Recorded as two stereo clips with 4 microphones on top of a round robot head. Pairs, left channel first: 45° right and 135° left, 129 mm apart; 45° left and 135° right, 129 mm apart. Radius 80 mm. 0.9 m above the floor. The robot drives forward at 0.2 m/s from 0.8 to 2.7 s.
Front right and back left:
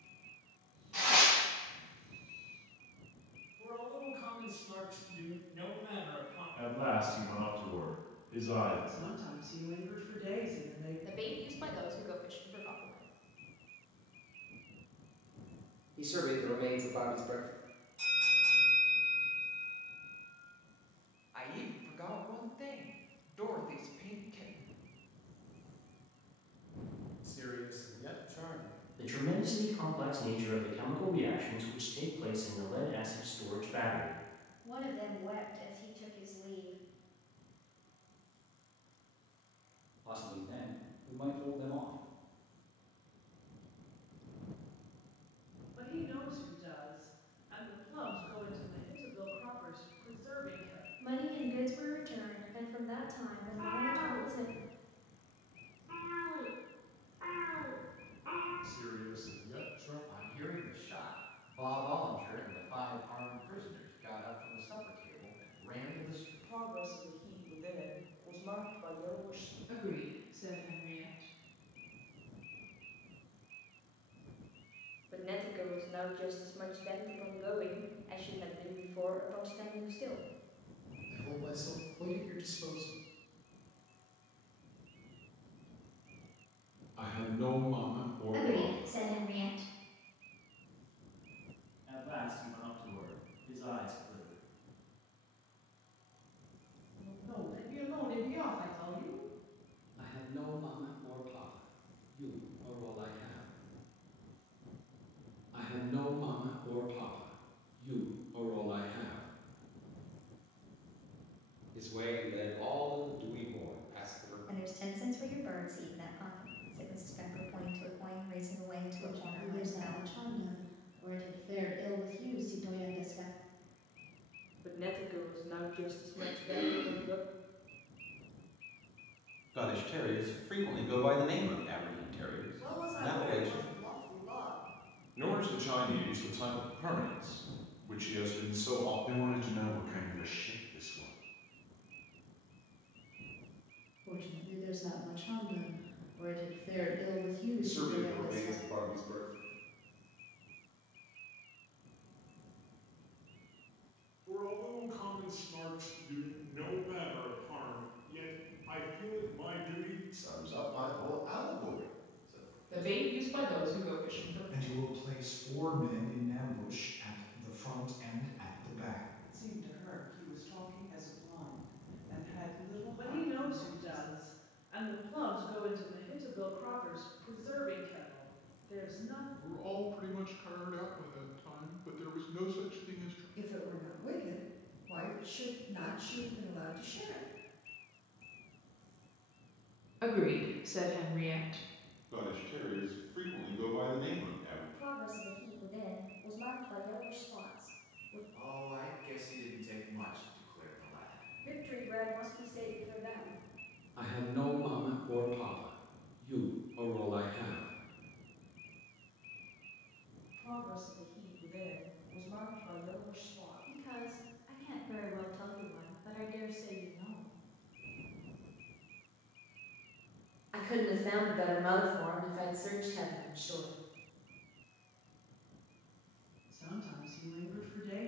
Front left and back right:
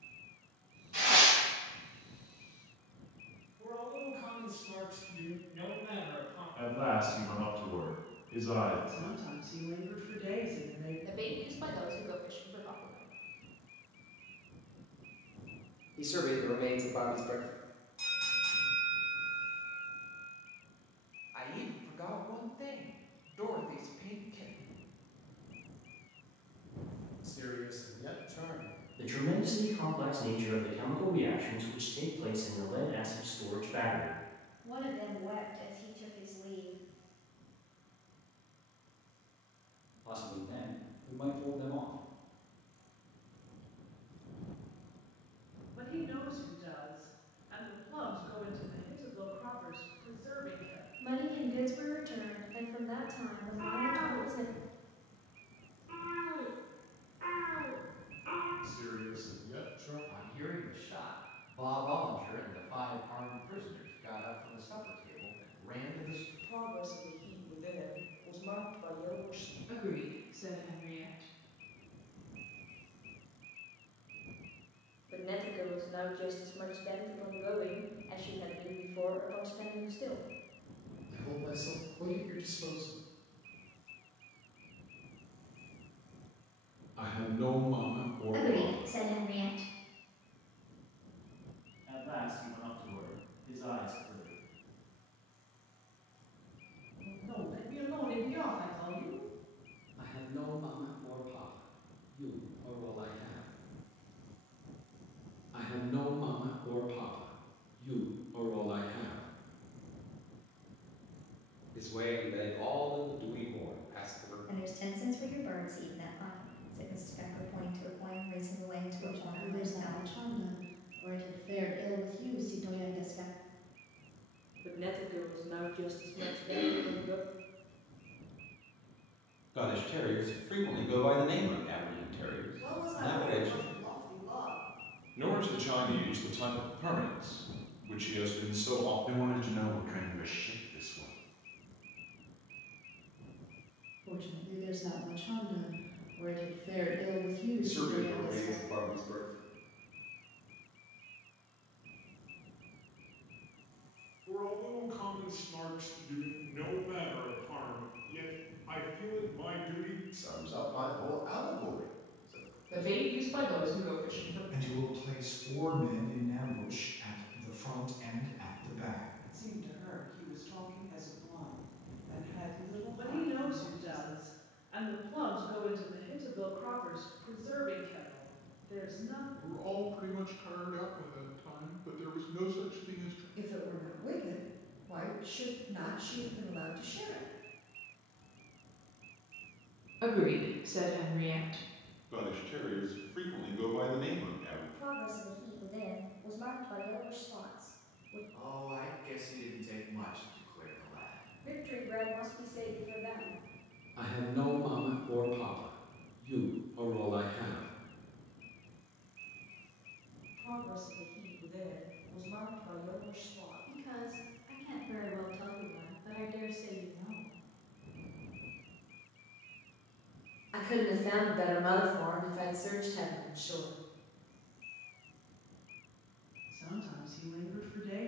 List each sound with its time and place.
0.9 s tearing paper: 140° right, 1.4 m; by 1.4 s 145° right, 1.5 m
3.6 s a man speaking: 160° right, 1.4 m
6.5 s a man speaking: 135° left, 1.4 m
8.9 s a woman speaking: 165° right, 1.1 m
11.0 s a woman speaking: 140° right, 0.6 m
16.0 s a man speaking: 100° left, 0.6 m
18.0 s a bell: 150° left, 1.3 m
21.3 s a woman speaking: 35° left, 0.6 m
27.2 s a man speaking: 10° left, 0.6 m
29.0 s a man speaking: 140° right, 1.2 m
34.6 s a woman speaking: 95° right, 1.3 m
40.0 s a man speaking: 95° left, 0.8 m
45.8 s a woman speaking: 150° right, 1.2 m
51.0 s a woman speaking: 175° right, 0.6 m
53.5 s a cat meowing: 160° right, 0.7 m
58.6 s a man speaking: 145° right, 1.6 m
60.1 s a man speaking: 145° right, 1.6 m
66.4 s a woman speaking: 60° left, 0.6 m
69.7 s a woman speaking: 135° left, 1.6 m
75.1 s a woman speaking: 55° left, 0.6 m
81.1 s a man speaking: 135° right, 1.1 m
87.0 s a man speaking: 135° right, 1.2 m
88.3 s a woman speaking: 120° left, 0.9 m
91.9 s a man speaking: 170° left, 1.5 m
97.0 s a woman speaking: 155° right, 1.5 m
100.0 s a man speaking: 170° left, 1.2 m
105.5 s a man speaking: 125° left, 1.0 m
111.7 s a man speaking: 115° left, 0.7 m
114.5 s a woman speaking: 50° left, 0.5 m
119.0 s a woman speaking: 175° right, 0.6 m
124.6 s a woman speaking: 130° right, 0.6 m
126.2 s throat clearing: 65° left, 0.6 m
129.6 s a man speaking: 45° left, 0.6 m
132.6 s a woman speaking: 130° right, 0.9 m
135.2 s a man speaking: 160° right, 0.6 m
139.1 s a man speaking: 60° right, 0.5 m
144.1 s a woman speaking: 125° right, 0.8 m
147.6 s a man speaking: 155° left, 1.0 m
154.3 s a man speaking: 120° left, 0.8 m
160.1 s a man speaking: 125° left, 1.0 m
162.7 s a woman speaking: 165° left, 1.3 m
164.5 s a man speaking: 150° right, 1.6 m
169.2 s a woman speaking: 115° right, 1.3 m
173.0 s a woman speaking: 110° right, 0.7 m
179.3 s a man speaking: 125° right, 0.6 m
183.4 s a woman speaking: 85° right, 0.7 m
190.0 s a woman speaking: 145° right, 0.6 m
192.1 s a man speaking: 145° left, 0.8 m
194.7 s a woman speaking: 70° right, 0.6 m
198.3 s a man speaking: 120° left, 0.7 m
201.4 s a woman speaking: 160° left, 1.1 m
204.0 s a man speaking: 165° right, 0.7 m
210.3 s a woman speaking: 150° right, 1.6 m
213.7 s a woman speaking: 115° right, 0.7 m
220.5 s a woman speaking: 75° left, 0.6 m
226.5 s a woman speaking: 160° right, 1.5 m